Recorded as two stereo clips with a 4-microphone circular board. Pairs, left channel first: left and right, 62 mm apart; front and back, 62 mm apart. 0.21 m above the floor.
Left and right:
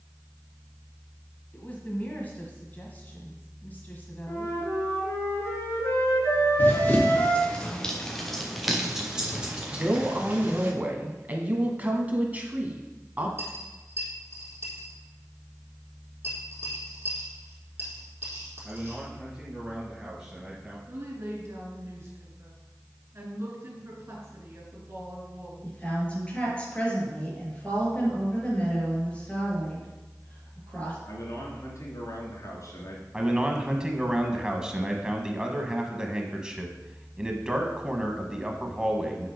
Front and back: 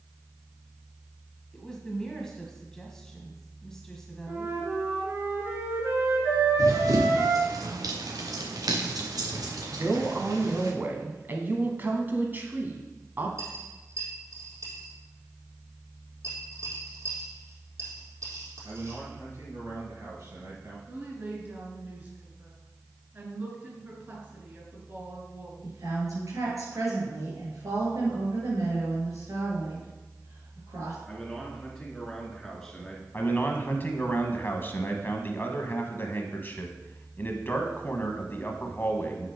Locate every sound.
1.5 s a woman speaking: 70° left, 1.5 m
4.3 s a flute: 130° left, 3 m
6.6 s running footsteps: 150° left, 1.8 m; by 10.7 s 150° right, 2.5 m
9.7 s a man speaking: 140° right, 1.6 m
13.4 s a dropped coin: 150° right, 4 m
18.6 s a man speaking: 170° right, 4 m
20.9 s a woman speaking: 125° right, 3 m
25.6 s a woman speaking: 160° left, 4 m
31.1 s a man speaking: 80° left, 2.5 m
33.1 s a man speaking: 20° right, 1.1 m